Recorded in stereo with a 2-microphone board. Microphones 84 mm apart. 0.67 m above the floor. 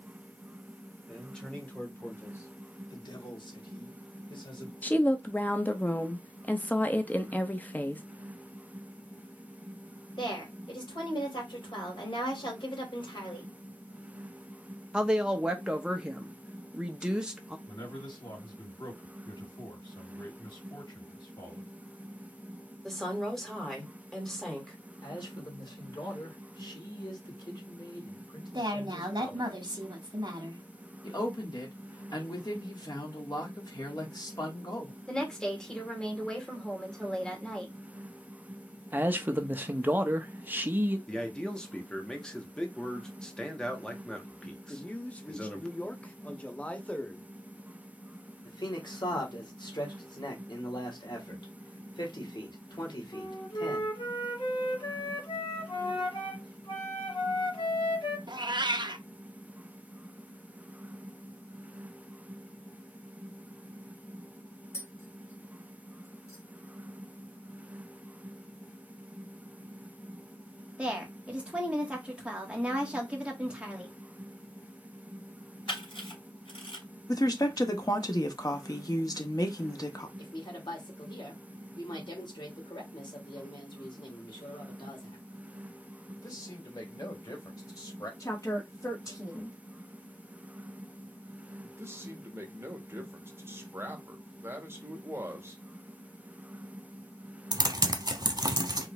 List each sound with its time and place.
1.1 s a man speaking: 5° left (ahead or behind), 1.9 m; by 4.7 s 70° left (ahead or behind), 2 m
4.8 s a woman speaking: 20° left (ahead or behind), 0.6 m
10.2 s a woman speaking: 75° left (ahead or behind), 2.5 m
14.9 s a woman speaking: 10° right (ahead or behind), 0.7 m
17.7 s a man speaking: 60° left (ahead or behind), 2.5 m
22.8 s a woman speaking: 5° left (ahead or behind), 2 m
25.0 s a man speaking: 65° left (ahead or behind), 3 m
28.5 s a woman speaking: 60° right (ahead or behind), 1.8 m
31.0 s a woman speaking: 55° left (ahead or behind), 1.7 m
35.1 s a woman speaking: 10° left (ahead or behind), 1.7 m
38.9 s a man speaking: 20° right (ahead or behind), 0.7 m
41.1 s a man speaking: 10° left (ahead or behind), 1.0 m
44.7 s a man speaking: 15° left (ahead or behind), 0.9 m
48.5 s a man speaking: 60° left (ahead or behind), 1.8 m
53.1 s a flute: 75° left (ahead or behind), 2.5 m
58.3 s a cat meowing: 60° right (ahead or behind), 0.6 m
64.7 s tapping: 35° left (ahead or behind), 2 m
70.8 s a woman speaking: 15° right (ahead or behind), 1.5 m
75.7 s a camera shutter: 85° left, 3 m
77.1 s a woman speaking: 50° left (ahead or behind), 0.9 m
80.2 s a woman speaking: 65° left (ahead or behind), 2.5 m
86.1 s a man speaking: 50° left (ahead or behind), 2.5 m
88.2 s a woman speaking: 45° left (ahead or behind), 1.5 m
91.6 s a man speaking: 30° right (ahead or behind), 1.1 m
97.5 s typing on a keyboard: 55° right (ahead or behind), 0.8 m